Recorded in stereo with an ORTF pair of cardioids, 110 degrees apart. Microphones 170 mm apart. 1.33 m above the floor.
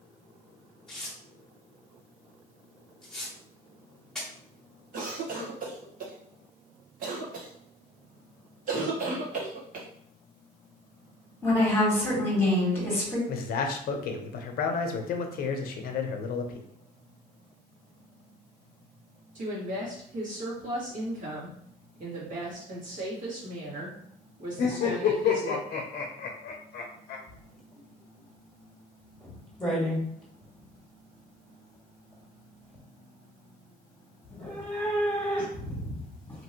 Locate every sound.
0.9 s tearing paper: 5° left, 1.5 m
4.9 s a cough: 55° right, 1.2 m
11.4 s a woman speaking: 15° left, 1.6 m
13.3 s a man speaking: 65° left, 0.6 m
19.4 s a woman speaking: 50° right, 1.7 m
24.6 s laughter: 50° left, 0.6 m
27.3 s writing: 5° left, 1.6 m
34.2 s a cat meowing: 15° left, 1.8 m